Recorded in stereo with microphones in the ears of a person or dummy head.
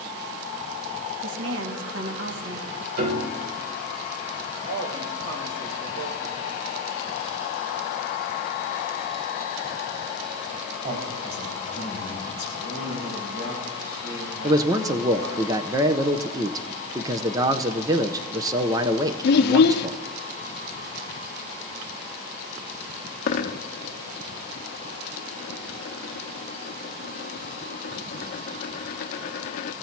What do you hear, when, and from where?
1.2 s a woman speaking: 75° right (ahead or behind), 1.9 m
3.0 s a piano: 60° right (ahead or behind), 3 m
4.7 s a woman speaking: 70° right (ahead or behind), 4 m
10.8 s a man speaking: 35° right (ahead or behind), 5 m
12.6 s a man speaking: 80° right, 9.5 m
14.4 s a man speaking: 15° right (ahead or behind), 0.6 m
19.2 s a child speaking: 65° left (ahead or behind), 0.5 m
23.3 s a dropped coin: 50° left (ahead or behind), 1.0 m